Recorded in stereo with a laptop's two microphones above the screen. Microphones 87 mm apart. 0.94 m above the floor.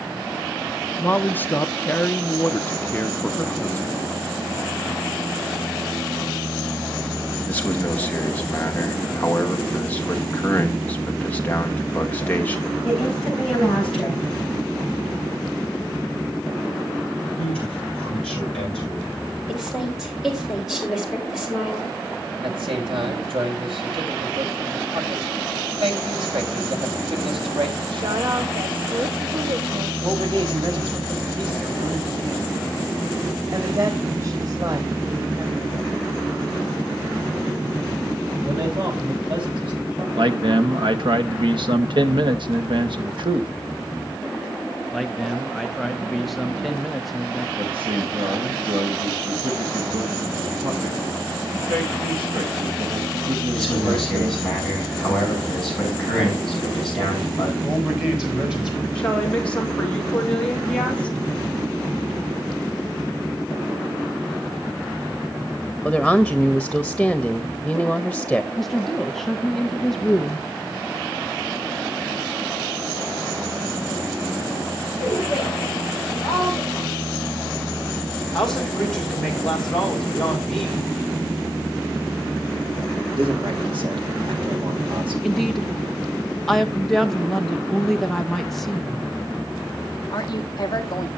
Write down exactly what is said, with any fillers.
Molly stopped carrying water to care for her food. This was no serious matter, however, for the swift current swept us down to Bug Station. It instantly aroused her. I'm sure answer. It's late, it's late, she whispered with a smile. At the same time, drawing the certificate book from her pocket, thanked the inspector to have the goodness to write, "Shut off that cursed whistle." All the days and letters were full of peace and good news. Evidently, she's life gave everything. What I thought was the pleasantest part. Like them, I tried to be some ten minutes in advance of the truth. Like them, I tried to be some ten minutes in advance. At the same time, drawing the certificate book from his pocket, he thanked the inspector to have the goodness. This was no serious matter, however, for the swift current swept us down to Bug. All brigades and regiments were. Shall I mix some for you, Cornelia? He asked. Mother Ingenue was still standing, leaning on her stick. Mister Dill showed me into his room. Who's railroad guys from all the time? How such creatures can make glass at all is beyond me. It isn't right, he said, after a long pause. Indeed, I have come down from London only that I might see you. Aren't you ever going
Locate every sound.
1.0 s a woman speaking: 20° left (ahead or behind), 0.8 m
7.5 s a man speaking: 20° left (ahead or behind), 1.3 m
12.8 s a woman speaking: 5° left (ahead or behind), 9.5 m
17.4 s a man speaking: 10° left (ahead or behind), 10 m
19.5 s a woman speaking: 5° right (ahead or behind), 3.5 m
22.4 s a man speaking: 75° right (ahead or behind), 4.5 m
27.9 s a woman speaking: 65° right (ahead or behind), 1.5 m
30.0 s a man speaking: 65° right (ahead or behind), 4.5 m
33.5 s a woman speaking: 50° right (ahead or behind), 3.5 m
38.4 s a man speaking: 55° right (ahead or behind), 4.5 m
40.1 s a man speaking: 60° right (ahead or behind), 1.4 m
44.9 s a man speaking: centre (ahead or behind), 0.7 m
47.6 s a man speaking: 85° right, 8 m
53.5 s a man speaking: centre (ahead or behind), 8.5 m
57.6 s a man speaking: 10° right (ahead or behind), 4 m
59.0 s a woman speaking: 15° left (ahead or behind), 2.5 m
65.8 s a woman speaking: centre (ahead or behind), 1.0 m
68.6 s a woman speaking: 5° left (ahead or behind), 0.7 m
75.0 s a woman speaking: 10° right (ahead or behind), 7 m
78.3 s a man speaking: 5° left (ahead or behind), 3.5 m
83.1 s a man speaking: 70° right (ahead or behind), 2.5 m
85.2 s a woman speaking: 5° left (ahead or behind), 0.9 m
90.1 s a woman speaking: 50° left (ahead or behind), 1.4 m